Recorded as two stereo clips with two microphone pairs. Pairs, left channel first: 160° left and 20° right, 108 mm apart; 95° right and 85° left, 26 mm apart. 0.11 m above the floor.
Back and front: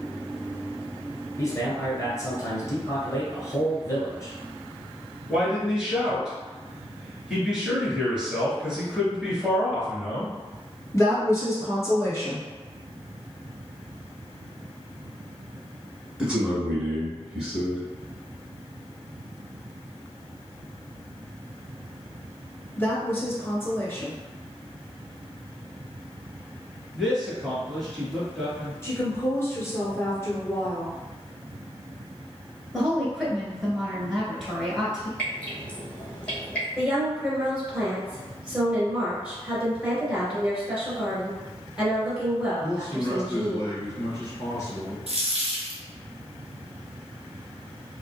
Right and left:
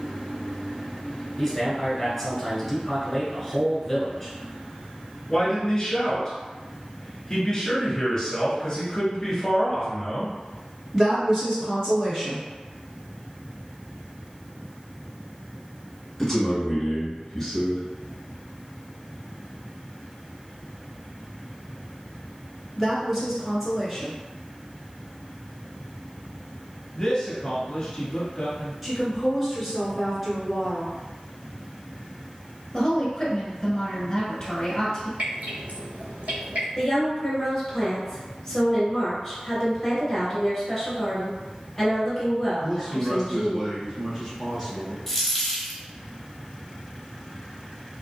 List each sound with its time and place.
1.4 s a man speaking: straight behind, 1.3 m
5.3 s a man speaking: 90° right, 1.3 m
10.9 s a woman speaking: 115° left, 1.8 m
16.2 s a man speaking: 75° right, 1.7 m
22.8 s a woman speaking: 135° left, 1.1 m
26.9 s a man speaking: 105° right, 1.2 m
28.8 s a woman speaking: 150° left, 1.3 m
32.7 s a woman speaking: 95° right, 1.1 m
35.2 s dripping: 85° left, 1.0 m
36.8 s a woman speaking: 60° right, 1.7 m
42.6 s a man speaking: 135° left, 1.9 m
45.1 s a dropped coin: 10° right, 1.0 m